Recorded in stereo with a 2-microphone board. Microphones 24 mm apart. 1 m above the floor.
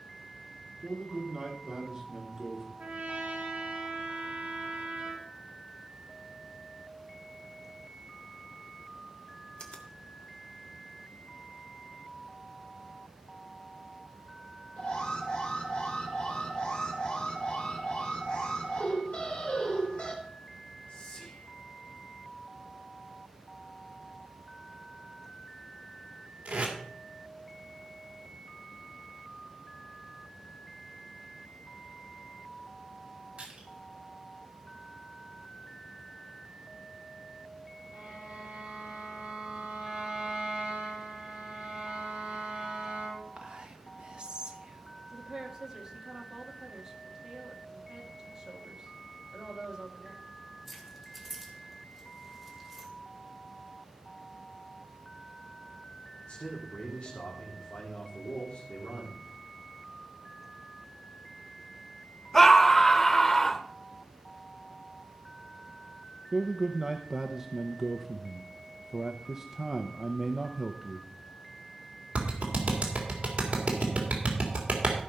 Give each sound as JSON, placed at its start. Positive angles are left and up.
{"t": 0.8, "sound": "a man speaking", "side_deg": -20, "distance_m": 3.0}
{"t": 2.8, "sound": "a trumpet", "side_deg": -80, "distance_m": 3.0}
{"t": 9.6, "sound": "a finger snap", "side_deg": 45, "distance_m": 1.8}
{"t": 14.8, "sound": "an alarm", "side_deg": 55, "distance_m": 4.0}
{"t": 20.9, "sound": "whispering", "side_deg": 45, "distance_m": 2.0}
{"t": 26.4, "sound": "tape being pulled", "side_deg": -70, "distance_m": 2.5}
{"t": 33.4, "sound": "crushing", "side_deg": -55, "distance_m": 7.0}
{"t": 37.9, "sound": "a violin", "side_deg": -60, "distance_m": 8.0}
{"t": 43.4, "sound": "whispering", "side_deg": -40, "distance_m": 1.6}
{"t": 45.1, "sound": "a woman speaking", "side_deg": -25, "distance_m": 2.5}
{"t": 50.7, "sound": "keys jangling", "side_deg": -5, "distance_m": 2.5}
{"t": 56.2, "sound": "a man speaking", "side_deg": 45, "distance_m": 2.5}
{"t": 62.3, "sound": "a scream", "side_deg": 15, "distance_m": 0.8}
{"t": 66.3, "sound": "a man speaking", "side_deg": -15, "distance_m": 0.8}
{"t": 72.2, "sound": "a clap", "side_deg": -65, "distance_m": 3.0}